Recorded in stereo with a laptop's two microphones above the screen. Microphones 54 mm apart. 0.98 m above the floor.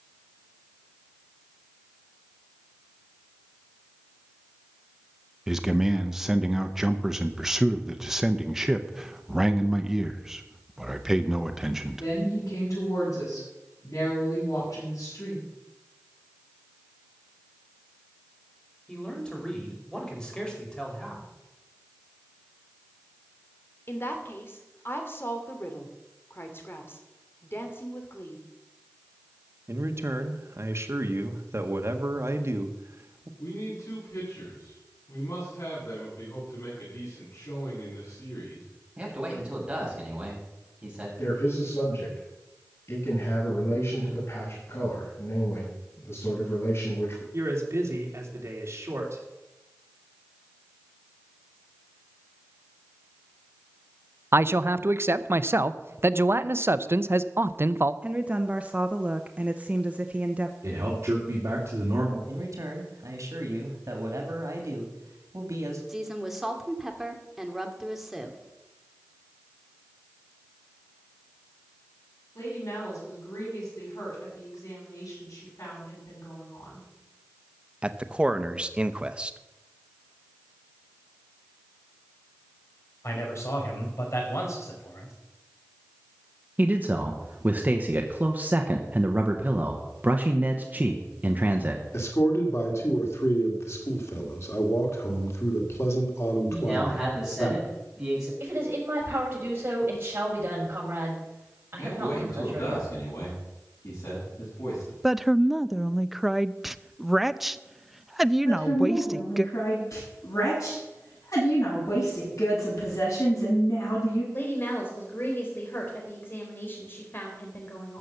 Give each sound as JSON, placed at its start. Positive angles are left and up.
{"t": 5.5, "sound": "a man speaking", "side_deg": -5, "distance_m": 0.6}
{"t": 12.0, "sound": "a woman speaking", "side_deg": 80, "distance_m": 7.5}
{"t": 18.9, "sound": "a man speaking", "side_deg": 15, "distance_m": 5.0}
{"t": 23.9, "sound": "a woman speaking", "side_deg": 45, "distance_m": 2.5}
{"t": 29.7, "sound": "a man speaking", "side_deg": -55, "distance_m": 1.5}
{"t": 33.4, "sound": "a man speaking", "side_deg": 75, "distance_m": 7.0}
{"t": 39.0, "sound": "a man speaking", "side_deg": -20, "distance_m": 6.5}
{"t": 41.2, "sound": "a man speaking", "side_deg": 55, "distance_m": 7.0}
{"t": 47.3, "sound": "a man speaking", "side_deg": -55, "distance_m": 3.5}
{"t": 54.3, "sound": "a man speaking", "side_deg": -45, "distance_m": 0.6}
{"t": 58.0, "sound": "a woman speaking", "side_deg": -25, "distance_m": 0.7}
{"t": 60.6, "sound": "a man speaking", "side_deg": -55, "distance_m": 3.0}
{"t": 62.3, "sound": "a man speaking", "side_deg": -75, "distance_m": 2.5}
{"t": 65.9, "sound": "a woman speaking", "side_deg": -5, "distance_m": 2.5}
{"t": 72.3, "sound": "a woman speaking", "side_deg": 85, "distance_m": 8.5}
{"t": 77.8, "sound": "a man speaking", "side_deg": -20, "distance_m": 0.6}
{"t": 83.0, "sound": "a man speaking", "side_deg": 60, "distance_m": 4.5}
{"t": 86.6, "sound": "a man speaking", "side_deg": -30, "distance_m": 1.0}
{"t": 91.9, "sound": "a man speaking", "side_deg": 55, "distance_m": 2.0}
{"t": 96.5, "sound": "a man speaking", "side_deg": -15, "distance_m": 6.0}
{"t": 98.4, "sound": "a woman speaking", "side_deg": -40, "distance_m": 6.0}
{"t": 101.8, "sound": "a man speaking", "side_deg": 85, "distance_m": 8.0}
{"t": 105.0, "sound": "a woman speaking", "side_deg": -5, "distance_m": 0.5}
{"t": 108.5, "sound": "a woman speaking", "side_deg": 85, "distance_m": 7.5}
{"t": 114.3, "sound": "a woman speaking", "side_deg": 40, "distance_m": 3.5}